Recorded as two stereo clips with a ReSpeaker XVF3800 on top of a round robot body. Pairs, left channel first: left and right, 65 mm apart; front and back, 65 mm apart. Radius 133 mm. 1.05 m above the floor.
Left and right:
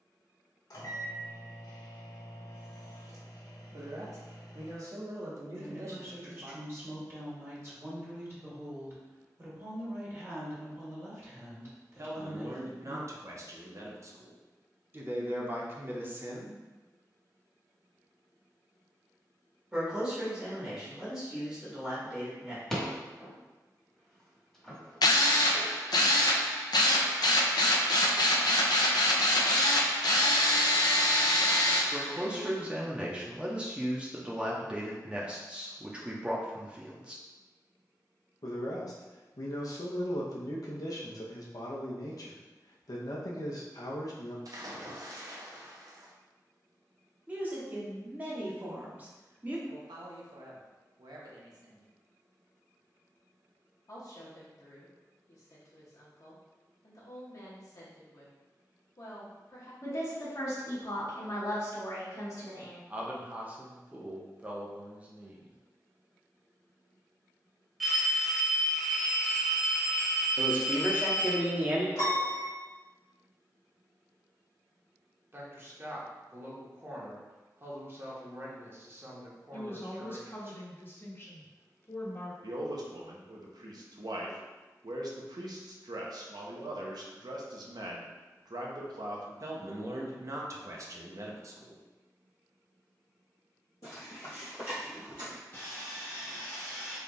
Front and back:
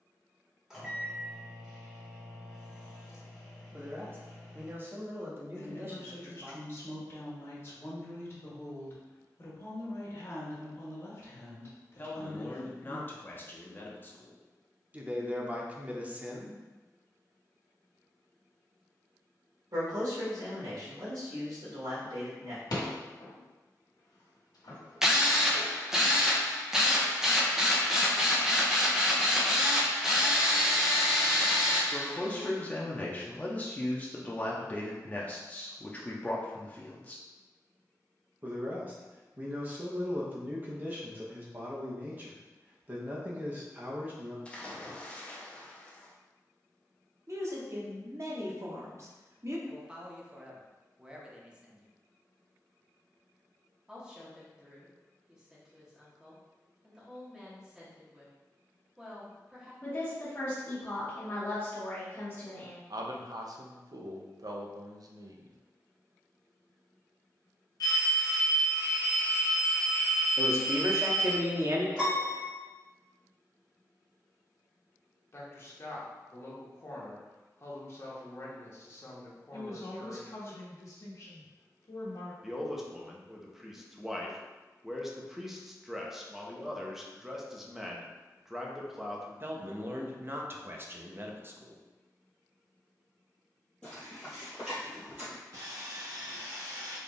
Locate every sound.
0.7 s a microwave: 100° left, 1.3 m
3.7 s a man speaking: 125° right, 1.1 m
5.5 s a woman speaking: 45° right, 1.7 m
12.0 s a man speaking: 55° right, 1.0 m
14.9 s a man speaking: 125° right, 0.9 m
19.7 s a man speaking: 175° right, 1.9 m
22.7 s a rattle: 5° left, 1.4 m
25.0 s a drill: 100° left, 0.5 m
31.9 s a man speaking: 35° right, 0.7 m
38.4 s a man speaking: 115° left, 0.7 m
44.5 s a splash: 70° right, 0.8 m
47.3 s a woman speaking: 150° right, 1.1 m
49.7 s a man speaking: 105° right, 0.9 m
53.9 s a woman speaking: 100° left, 1.0 m
59.8 s a woman speaking: 60° left, 1.3 m
62.9 s a man speaking: 160° right, 0.6 m
67.8 s a phone ringing: 5° right, 0.8 m
70.4 s a man speaking: 150° right, 0.9 m
72.0 s a piano: 80° left, 1.3 m
75.3 s a man speaking: 40° right, 1.4 m
79.5 s a woman speaking: 35° left, 1.1 m
82.4 s a man speaking: 95° right, 0.8 m
89.4 s a man speaking: 125° right, 0.7 m
93.8 s footsteps: 75° left, 1.3 m; by 95.4 s 120° right, 1.5 m
95.5 s sawing: 150° left, 1.3 m